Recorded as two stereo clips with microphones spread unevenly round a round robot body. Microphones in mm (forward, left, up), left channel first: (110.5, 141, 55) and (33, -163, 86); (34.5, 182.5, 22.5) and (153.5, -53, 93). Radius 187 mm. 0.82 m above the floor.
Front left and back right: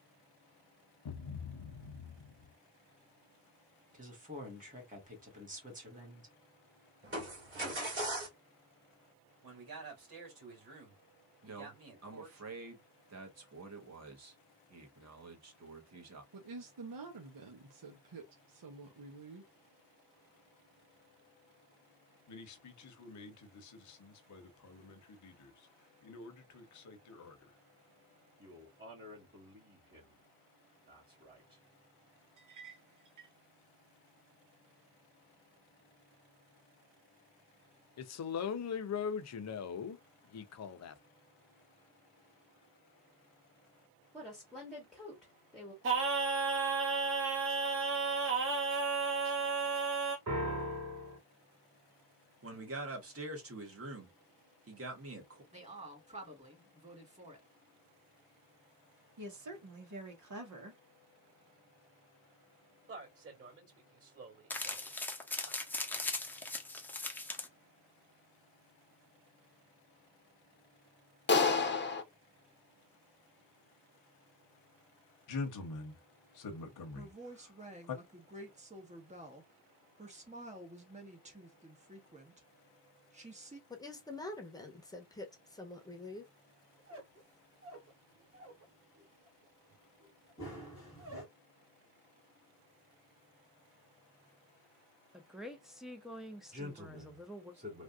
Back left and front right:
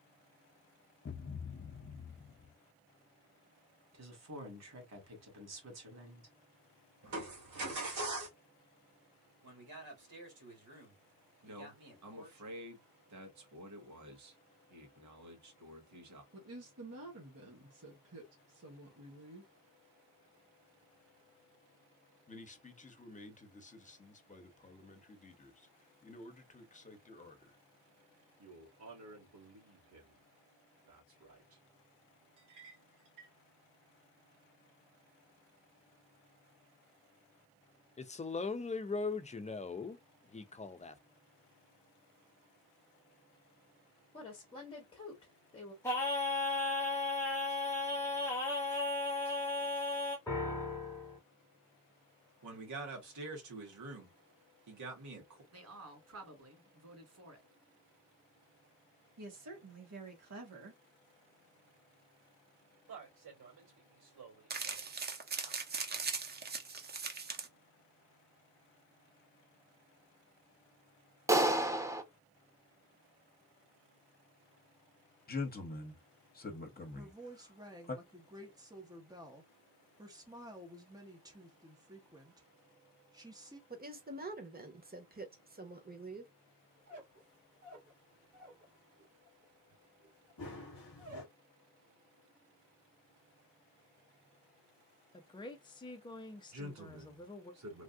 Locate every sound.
1.1 s a thud: 60° left, 0.6 m
3.9 s a woman speaking: 40° right, 2.0 m
7.0 s crushing: 50° right, 2.0 m
9.4 s a man speaking: 95° right, 2.5 m
11.4 s a man speaking: 75° right, 1.3 m
16.3 s a woman speaking: 110° right, 0.9 m
22.3 s a man speaking: 65° left, 1.1 m
28.4 s a man speaking: 45° right, 2 m
32.4 s a clink: 75° right, 1.5 m
38.0 s a man speaking: 70° left, 0.7 m
44.1 s a woman speaking: 160° left, 1.1 m
45.8 s singing: 160° right, 0.6 m
50.3 s a piano: 155° right, 1.1 m
52.4 s a man speaking: 60° right, 1.6 m
55.5 s a man speaking: 35° right, 2.0 m
59.2 s a woman speaking: 90° right, 1.4 m
62.9 s a man speaking: 55° right, 2 m
64.5 s crumpling: 10° right, 0.8 m
71.3 s a clap: 20° left, 0.9 m
75.3 s a man speaking: 70° left, 1.0 m
77.0 s a woman speaking: 155° right, 1.0 m
83.7 s a woman speaking: straight ahead, 1.0 m
86.8 s a squeak: 60° right, 2.5 m
90.4 s running footsteps: 160° left, 1.2 m
95.1 s a woman speaking: 160° left, 0.5 m
96.5 s a man speaking: 45° right, 2 m